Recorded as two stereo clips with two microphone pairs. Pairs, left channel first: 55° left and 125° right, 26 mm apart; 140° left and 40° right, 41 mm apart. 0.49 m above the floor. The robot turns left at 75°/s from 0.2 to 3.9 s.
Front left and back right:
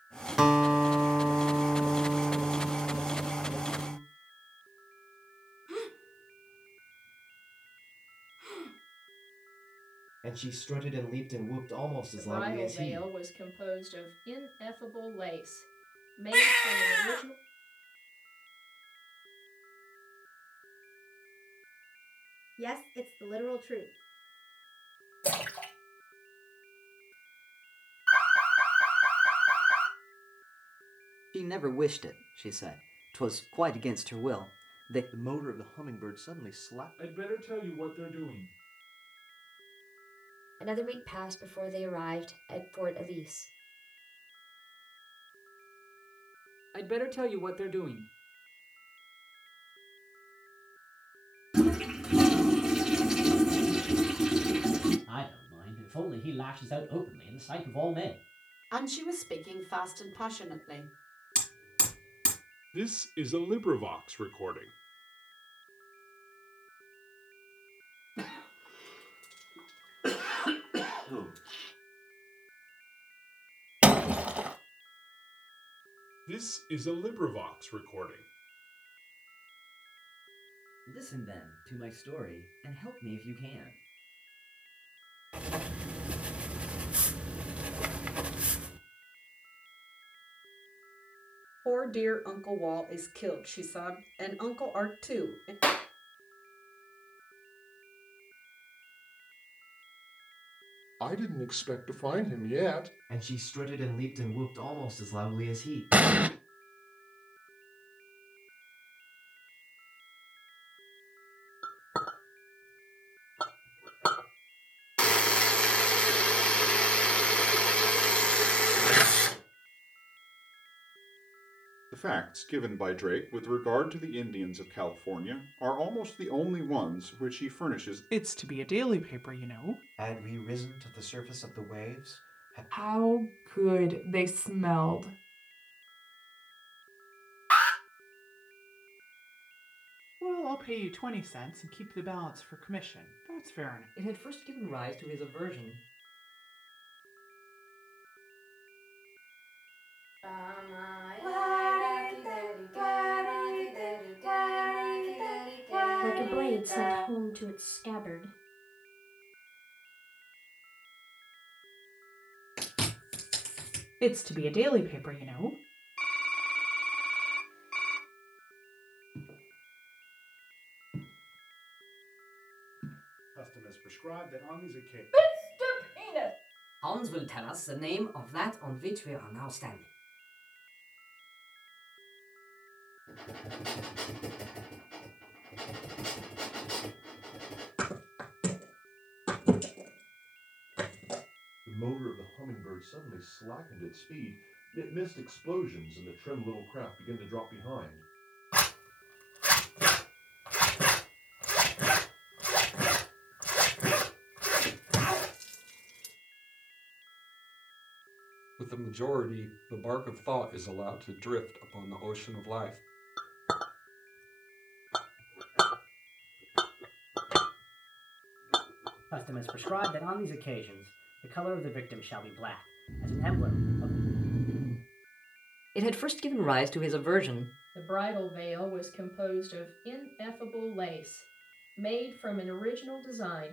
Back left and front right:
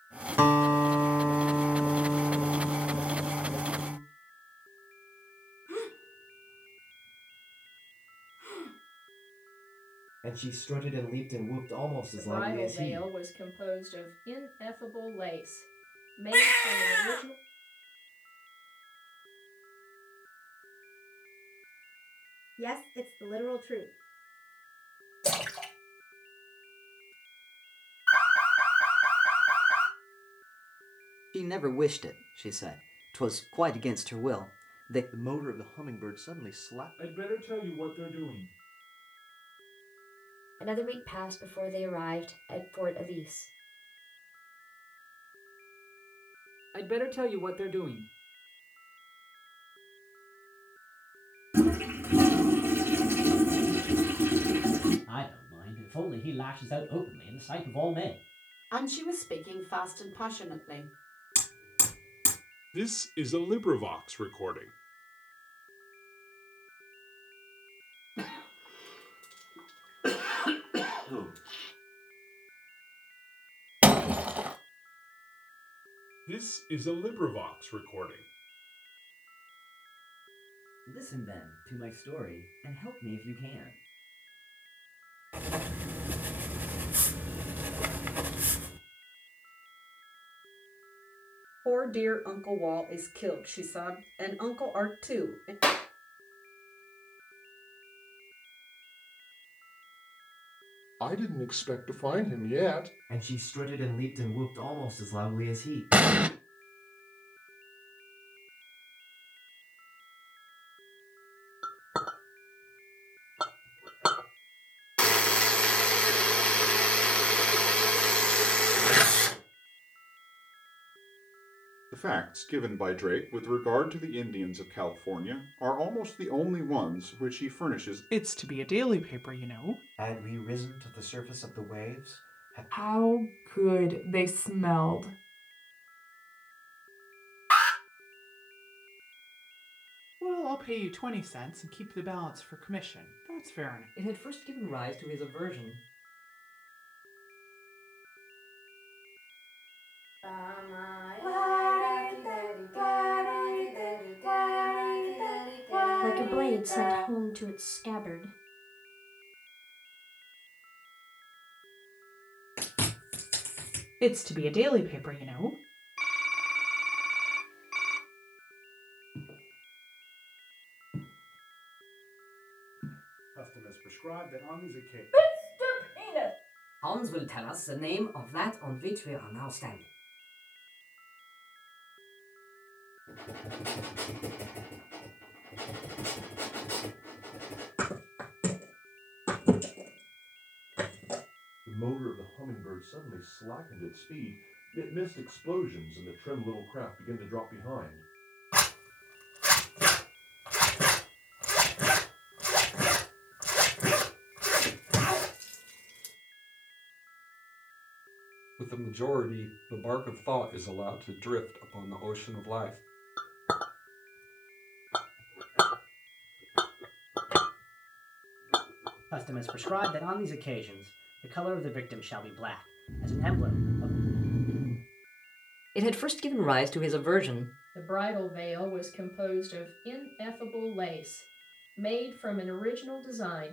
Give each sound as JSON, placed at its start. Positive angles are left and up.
{"t": 0.4, "sound": "a guitar", "azimuth_deg": -30, "distance_m": 2.0}
{"t": 5.7, "sound": "a gasp", "azimuth_deg": 150, "distance_m": 5.0}
{"t": 10.2, "sound": "a man speaking", "azimuth_deg": 150, "distance_m": 7.5}
{"t": 12.2, "sound": "a woman speaking", "azimuth_deg": 130, "distance_m": 3.5}
{"t": 16.3, "sound": "a baby crying", "azimuth_deg": 125, "distance_m": 1.8}
{"t": 22.6, "sound": "a woman speaking", "azimuth_deg": 155, "distance_m": 5.0}
{"t": 25.2, "sound": "a splash", "azimuth_deg": 70, "distance_m": 2.5}
{"t": 28.1, "sound": "an alarm", "azimuth_deg": 105, "distance_m": 2.5}
{"t": 31.3, "sound": "a man speaking", "azimuth_deg": -100, "distance_m": 0.9}
{"t": 35.1, "sound": "a man speaking", "azimuth_deg": 10, "distance_m": 0.8}
{"t": 37.0, "sound": "a man speaking", "azimuth_deg": 135, "distance_m": 5.0}
{"t": 40.6, "sound": "a woman speaking", "azimuth_deg": 160, "distance_m": 1.9}
{"t": 46.7, "sound": "a man speaking", "azimuth_deg": -55, "distance_m": 1.4}
{"t": 51.5, "sound": "a toilet flushing", "azimuth_deg": -50, "distance_m": 1.0}
{"t": 55.1, "sound": "a man speaking", "azimuth_deg": 160, "distance_m": 2.5}
{"t": 58.7, "sound": "a woman speaking", "azimuth_deg": 140, "distance_m": 2.5}
{"t": 61.4, "sound": "hammering", "azimuth_deg": 115, "distance_m": 4.5}
{"t": 62.7, "sound": "a man speaking", "azimuth_deg": -145, "distance_m": 0.8}
{"t": 68.2, "sound": "a cough", "azimuth_deg": 105, "distance_m": 1.0}
{"t": 73.8, "sound": "breaking glass", "azimuth_deg": -85, "distance_m": 1.0}
{"t": 76.3, "sound": "a man speaking", "azimuth_deg": 160, "distance_m": 1.9}
{"t": 80.9, "sound": "a man speaking", "azimuth_deg": 150, "distance_m": 6.0}
{"t": 85.3, "sound": "writing", "azimuth_deg": -80, "distance_m": 0.8}
{"t": 91.7, "sound": "a woman speaking", "azimuth_deg": 0, "distance_m": 1.8}
{"t": 95.6, "sound": "a clap", "azimuth_deg": 85, "distance_m": 1.8}
{"t": 101.0, "sound": "a man speaking", "azimuth_deg": 110, "distance_m": 1.7}
{"t": 103.1, "sound": "a man speaking", "azimuth_deg": 125, "distance_m": 7.5}
{"t": 105.9, "sound": "an explosion", "azimuth_deg": -90, "distance_m": 0.8}
{"t": 111.6, "sound": "a clink", "azimuth_deg": 25, "distance_m": 1.0}
{"t": 115.0, "sound": "a buzzer", "azimuth_deg": 95, "distance_m": 1.3}
{"t": 121.9, "sound": "a man speaking", "azimuth_deg": -70, "distance_m": 1.1}
{"t": 128.1, "sound": "a woman speaking", "azimuth_deg": 100, "distance_m": 0.7}
{"t": 130.0, "sound": "a man speaking", "azimuth_deg": 130, "distance_m": 3.0}
{"t": 132.7, "sound": "a woman speaking", "azimuth_deg": 180, "distance_m": 1.5}
{"t": 137.5, "sound": "an alarm", "azimuth_deg": 95, "distance_m": 2.0}
{"t": 140.2, "sound": "a woman speaking", "azimuth_deg": 55, "distance_m": 1.0}
{"t": 144.0, "sound": "a man speaking", "azimuth_deg": 115, "distance_m": 2.0}
{"t": 150.2, "sound": "singing", "azimuth_deg": 150, "distance_m": 3.0}
{"t": 156.0, "sound": "a woman speaking", "azimuth_deg": 85, "distance_m": 3.0}
{"t": 162.6, "sound": "chewing", "azimuth_deg": 135, "distance_m": 6.5}
{"t": 164.0, "sound": "a woman speaking", "azimuth_deg": 35, "distance_m": 1.5}
{"t": 166.0, "sound": "typing on a keyboard", "azimuth_deg": 65, "distance_m": 1.2}
{"t": 169.2, "sound": "footsteps", "azimuth_deg": 130, "distance_m": 4.0}
{"t": 173.3, "sound": "a man speaking", "azimuth_deg": 135, "distance_m": 5.5}
{"t": 175.1, "sound": "a shout", "azimuth_deg": 135, "distance_m": 7.0}
{"t": 176.8, "sound": "a man speaking", "azimuth_deg": 140, "distance_m": 4.5}
{"t": 183.1, "sound": "breathing", "azimuth_deg": 120, "distance_m": 5.5}
{"t": 187.8, "sound": "a thud", "azimuth_deg": 120, "distance_m": 4.0}
{"t": 191.7, "sound": "a man speaking", "azimuth_deg": 130, "distance_m": 5.5}
{"t": 198.5, "sound": "a zipper", "azimuth_deg": 90, "distance_m": 3.5}
{"t": 204.7, "sound": "a crack", "azimuth_deg": 120, "distance_m": 1.8}
{"t": 208.6, "sound": "a man speaking", "azimuth_deg": 125, "distance_m": 2.5}
{"t": 213.2, "sound": "a clink", "azimuth_deg": 115, "distance_m": 0.6}
{"t": 219.1, "sound": "a man speaking", "azimuth_deg": 25, "distance_m": 2.0}
{"t": 222.9, "sound": "snoring", "azimuth_deg": -175, "distance_m": 1.2}
{"t": 225.8, "sound": "a man speaking", "azimuth_deg": 90, "distance_m": 1.0}
{"t": 227.8, "sound": "a woman speaking", "azimuth_deg": 90, "distance_m": 3.0}